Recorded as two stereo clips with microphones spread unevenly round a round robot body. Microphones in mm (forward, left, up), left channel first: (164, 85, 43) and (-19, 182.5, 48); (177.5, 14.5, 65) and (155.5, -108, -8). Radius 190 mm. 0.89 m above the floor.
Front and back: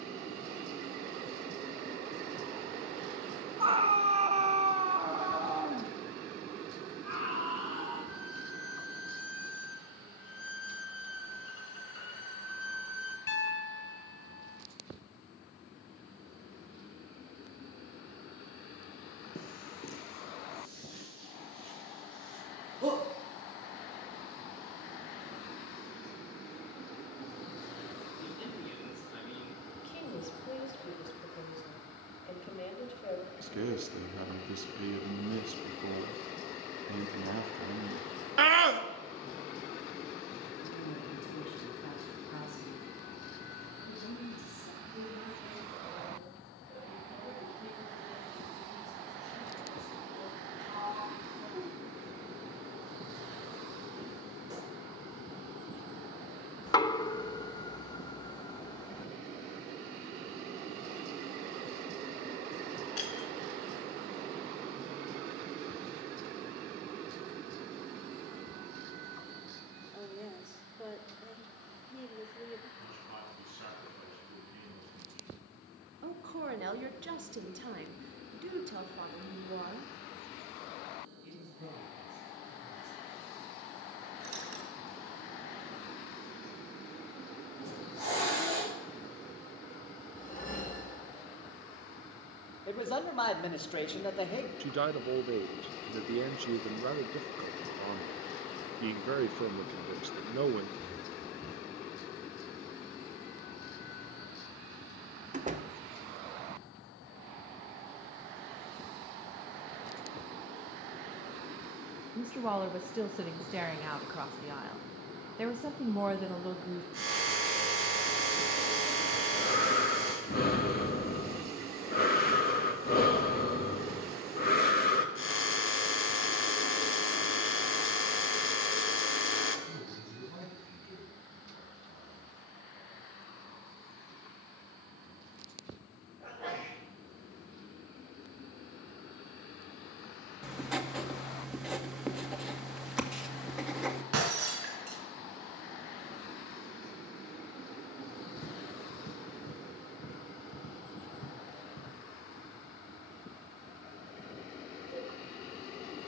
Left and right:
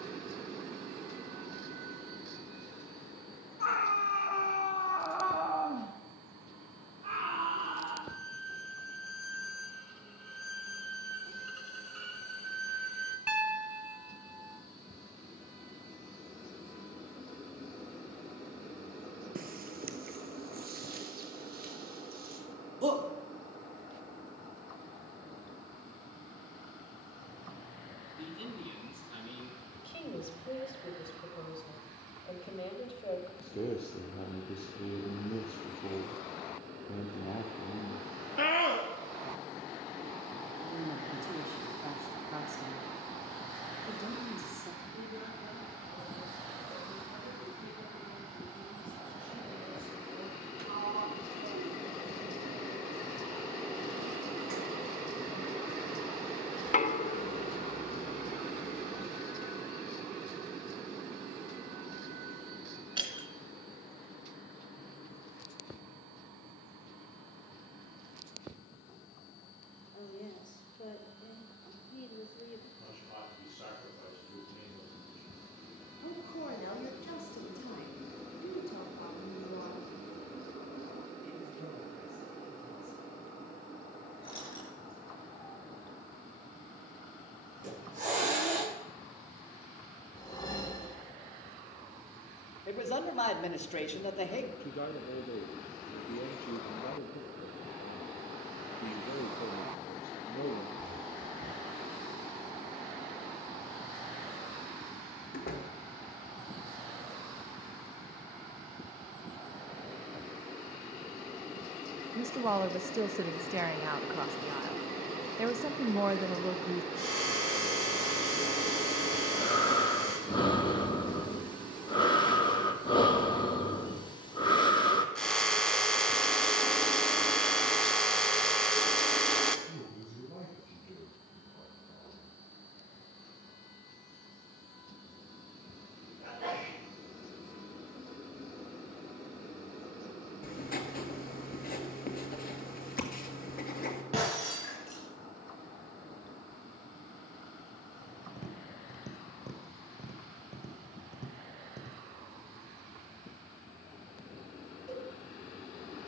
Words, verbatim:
King was pleased with this proposal and commanded Philip. Scarcely had I disappeared in the mist before anything after me. Ah! Your reputation comes to pass here. The demons separate my head. The flood within the veins begins to change what power is left within me. Oh yes, but I need with little. Much ought to be sacrificed to attain those ends. Oh, Coronel, you're just in time. Do tell Father who you are. He knows, of course. It was under my administration that the Hague... She died of old age, and at the end she had been rather difficult to find, being very firmly convinced that no one... Mister Waller was still sitting staring out across the aisle. There was something more than a little goose. Do as you like if you do, replied the father.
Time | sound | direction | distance
3.6 | a scream | 90° left | 1.9 m
8.1 | a violin | 5° right | 3.5 m
13.3 | a piano | 5° right | 1.6 m
19.4 | footsteps | 80° right | 1.2 m
22.8 | a shout | 135° right | 2.0 m
28.1 | a man speaking | 60° right | 8.5 m
29.7 | a woman speaking | 25° left | 5 m
33.4 | a man speaking | 155° left | 1.7 m
38.4 | a scream | 140° left | 1.8 m
40.4 | a woman speaking | 40° right | 2.5 m
44.8 | a woman speaking | 115° right | 5.5 m
50.6 | a sliding door | 130° right | 0.6 m
56.7 | knocking | 45° left | 1.0 m
63.0 | breaking glass | 35° right | 2 m
69.9 | a woman speaking | 55° left | 2.5 m
72.8 | a man speaking | 175° right | 5.5 m
76.0 | a woman speaking | 130° left | 1.8 m
81.2 | a man speaking | 140° right | 8.5 m
84.2 | a squeak | 160° left | 7 m
87.5 | a hiss | 105° right | 8.5 m
90.2 | a whoosh | 25° left | 3 m
92.7 | a man speaking | 35° left | 2.5 m
94.6 | a man speaking | 135° left | 0.5 m
100.8 | footsteps | 115° right | 4.5 m
105.3 | a door slam | 95° left | 1.6 m
112.2 | a woman speaking | 125° right | 0.7 m
116.9 | a drill | 165° right | 6 m
119.1 | breathing | 15° left | 2.5 m
125.2 | a drill | 5° right | 1.8 m
129.7 | a man speaking | 175° right | 5.5 m
136.2 | a sneeze | 115° right | 7.5 m
140.4 | writing | 65° left | 2 m
144.1 | breaking glass | 175° right | 3 m
148.4 | tapping | 70° right | 2.5 m
154.9 | a cowbell | 45° right | 7.5 m